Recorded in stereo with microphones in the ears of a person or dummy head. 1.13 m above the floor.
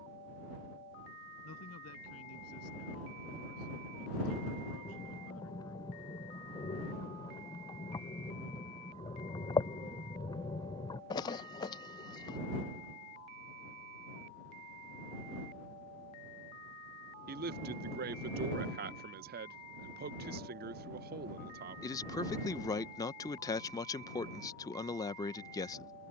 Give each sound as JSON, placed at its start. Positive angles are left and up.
{"t": 1.4, "sound": "a man speaking", "side_deg": 85}
{"t": 4.8, "sound": "breathing", "side_deg": 15}
{"t": 11.1, "sound": "a splash", "side_deg": 30}
{"t": 17.3, "sound": "a man speaking", "side_deg": -50}
{"t": 21.8, "sound": "a man speaking", "side_deg": 25}